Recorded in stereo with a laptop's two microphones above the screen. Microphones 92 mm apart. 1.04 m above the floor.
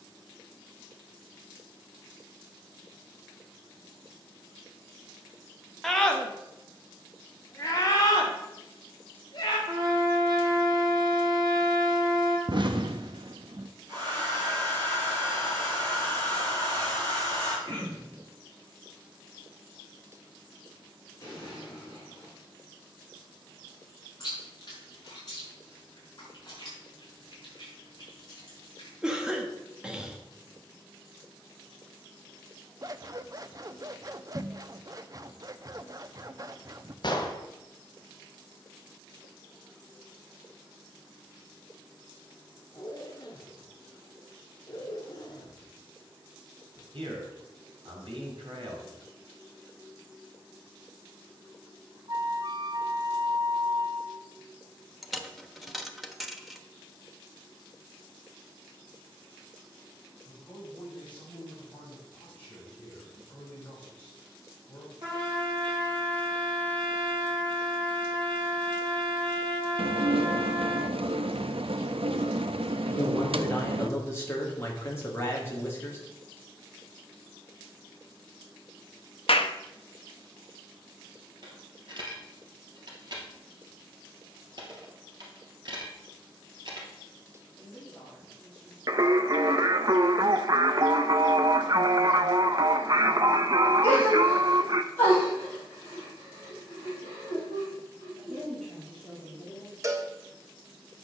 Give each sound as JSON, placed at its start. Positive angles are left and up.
{"t": 5.8, "sound": "a scream", "side_deg": 0, "distance_m": 1.2}
{"t": 9.7, "sound": "a trumpet", "side_deg": -40, "distance_m": 1.7}
{"t": 12.5, "sound": "an explosion", "side_deg": -60, "distance_m": 0.7}
{"t": 13.9, "sound": "a hair dryer", "side_deg": -45, "distance_m": 4.0}
{"t": 17.7, "sound": "throat clearing", "side_deg": -50, "distance_m": 2.0}
{"t": 21.2, "sound": "an explosion", "side_deg": 30, "distance_m": 5.0}
{"t": 24.2, "sound": "chewing", "side_deg": 45, "distance_m": 5.0}
{"t": 29.0, "sound": "a cough", "side_deg": -10, "distance_m": 1.2}
{"t": 32.8, "sound": "scissors", "side_deg": -40, "distance_m": 0.6}
{"t": 37.0, "sound": "an explosion", "side_deg": 50, "distance_m": 1.6}
{"t": 42.7, "sound": "a zipper", "side_deg": 45, "distance_m": 1.4}
{"t": 46.9, "sound": "a man speaking", "side_deg": -75, "distance_m": 3.0}
{"t": 52.1, "sound": "a flute", "side_deg": -45, "distance_m": 0.6}
{"t": 55.0, "sound": "a dropped coin", "side_deg": 0, "distance_m": 1.1}
{"t": 60.2, "sound": "a man speaking", "side_deg": 15, "distance_m": 6.0}
{"t": 65.0, "sound": "a trumpet", "side_deg": -50, "distance_m": 4.5}
{"t": 69.8, "sound": "dishes clattering", "side_deg": -80, "distance_m": 0.6}
{"t": 72.9, "sound": "a man speaking", "side_deg": 25, "distance_m": 2.0}
{"t": 79.3, "sound": "a clap", "side_deg": 80, "distance_m": 0.7}
{"t": 81.4, "sound": "a dropped coin", "side_deg": -50, "distance_m": 2.5}
{"t": 87.5, "sound": "a woman speaking", "side_deg": 10, "distance_m": 5.0}
{"t": 88.9, "sound": "singing", "side_deg": -45, "distance_m": 0.5}
{"t": 93.8, "sound": "a gasp", "side_deg": 25, "distance_m": 6.5}
{"t": 98.2, "sound": "a woman speaking", "side_deg": 5, "distance_m": 2.5}
{"t": 99.8, "sound": "a cowbell", "side_deg": -35, "distance_m": 1.3}